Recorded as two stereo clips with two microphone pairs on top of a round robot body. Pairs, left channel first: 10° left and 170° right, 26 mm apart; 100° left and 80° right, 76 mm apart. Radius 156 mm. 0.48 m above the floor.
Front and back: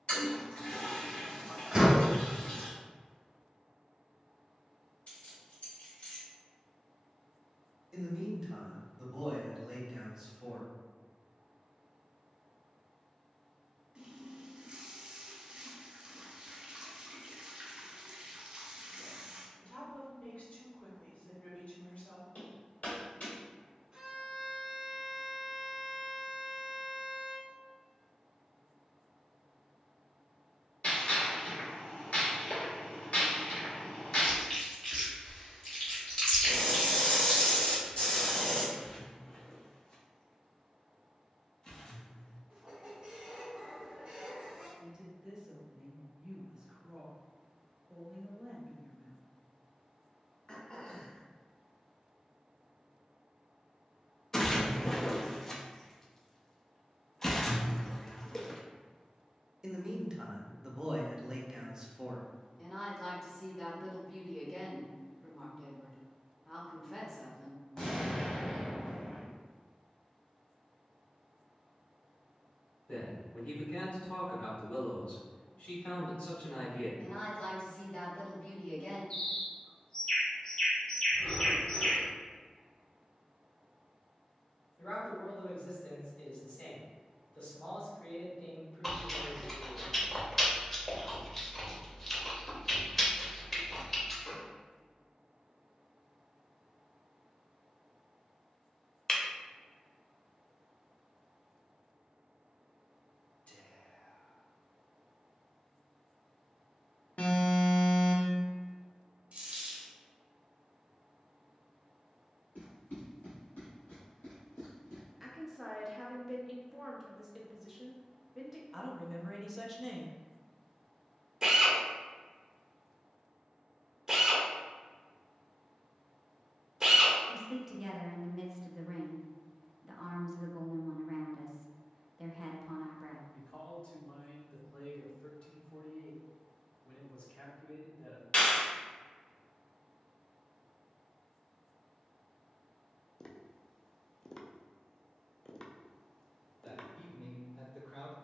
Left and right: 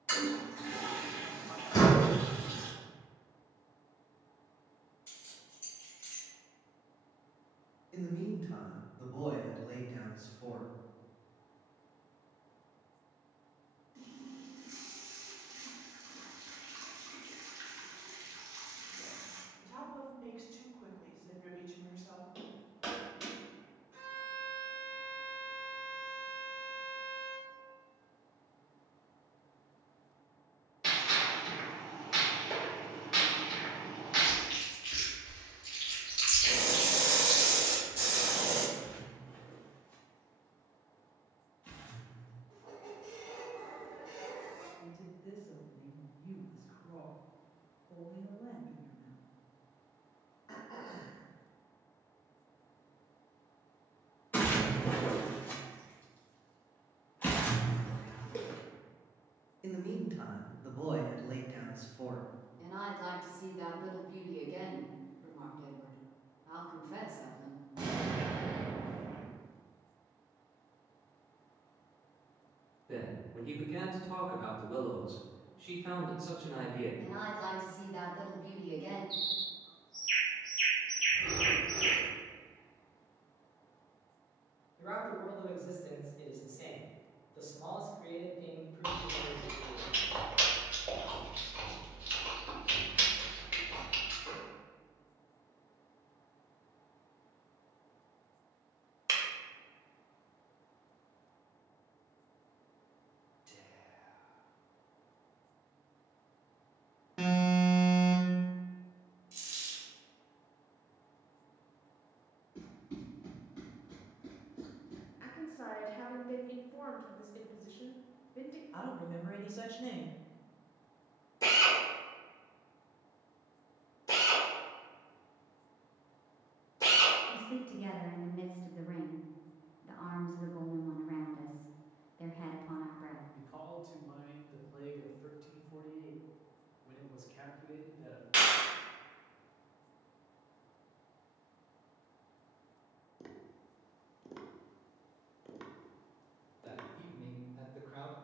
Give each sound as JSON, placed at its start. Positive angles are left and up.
{"t": 0.1, "sound": "a toilet flushing", "azimuth_deg": 35, "distance_m": 1.8}
{"t": 1.7, "sound": "a door slam", "azimuth_deg": 130, "distance_m": 1.2}
{"t": 5.1, "sound": "keys jangling", "azimuth_deg": 40, "distance_m": 1.5}
{"t": 7.9, "sound": "a man speaking", "azimuth_deg": 140, "distance_m": 1.4}
{"t": 13.9, "sound": "a running tap", "azimuth_deg": -125, "distance_m": 1.0}
{"t": 19.6, "sound": "a woman speaking", "azimuth_deg": -20, "distance_m": 1.9}
{"t": 22.4, "sound": "hammering", "azimuth_deg": 5, "distance_m": 1.6}
{"t": 23.9, "sound": "a violin", "azimuth_deg": -130, "distance_m": 1.3}
{"t": 30.8, "sound": "a gunshot", "azimuth_deg": 10, "distance_m": 1.5}
{"t": 34.1, "sound": "chewing", "azimuth_deg": 75, "distance_m": 0.9}
{"t": 36.4, "sound": "crushing", "azimuth_deg": -20, "distance_m": 1.7}
{"t": 38.8, "sound": "a splash", "azimuth_deg": 40, "distance_m": 1.0}
{"t": 42.5, "sound": "a squeak", "azimuth_deg": -105, "distance_m": 0.6}
{"t": 44.8, "sound": "a woman speaking", "azimuth_deg": 130, "distance_m": 1.5}
{"t": 50.5, "sound": "throat clearing", "azimuth_deg": 65, "distance_m": 0.5}
{"t": 54.3, "sound": "a splash", "azimuth_deg": 65, "distance_m": 0.8}
{"t": 59.6, "sound": "a man speaking", "azimuth_deg": -125, "distance_m": 0.8}
{"t": 62.6, "sound": "a woman speaking", "azimuth_deg": -60, "distance_m": 0.8}
{"t": 67.8, "sound": "an explosion", "azimuth_deg": -55, "distance_m": 0.7}
{"t": 72.9, "sound": "a man speaking", "azimuth_deg": 5, "distance_m": 1.6}
{"t": 77.0, "sound": "a woman speaking", "azimuth_deg": 30, "distance_m": 1.9}
{"t": 79.1, "sound": "a bird", "azimuth_deg": 15, "distance_m": 1.2}
{"t": 81.1, "sound": "breathing", "azimuth_deg": 45, "distance_m": 1.1}
{"t": 84.8, "sound": "a man speaking", "azimuth_deg": 25, "distance_m": 1.7}
{"t": 88.8, "sound": "chewing", "azimuth_deg": -60, "distance_m": 1.1}
{"t": 94.2, "sound": "a gunshot", "azimuth_deg": 10, "distance_m": 1.8}
{"t": 99.1, "sound": "breaking glass", "azimuth_deg": -55, "distance_m": 0.7}
{"t": 103.5, "sound": "whispering", "azimuth_deg": -5, "distance_m": 1.3}
{"t": 107.2, "sound": "an alarm", "azimuth_deg": 0, "distance_m": 0.7}
{"t": 109.3, "sound": "a dropped coin", "azimuth_deg": -135, "distance_m": 0.8}
{"t": 112.5, "sound": "running footsteps", "azimuth_deg": 25, "distance_m": 1.6}
{"t": 115.2, "sound": "a woman speaking", "azimuth_deg": 115, "distance_m": 0.7}
{"t": 118.7, "sound": "a man speaking", "azimuth_deg": 95, "distance_m": 0.7}
{"t": 121.4, "sound": "a drill", "azimuth_deg": 125, "distance_m": 1.0}
{"t": 127.3, "sound": "a woman speaking", "azimuth_deg": 125, "distance_m": 0.8}
{"t": 133.3, "sound": "a man speaking", "azimuth_deg": -5, "distance_m": 1.1}
{"t": 138.3, "sound": "a clap", "azimuth_deg": -15, "distance_m": 1.2}
{"t": 143.2, "sound": "tapping", "azimuth_deg": 0, "distance_m": 0.6}
{"t": 146.6, "sound": "a man speaking", "azimuth_deg": -25, "distance_m": 1.6}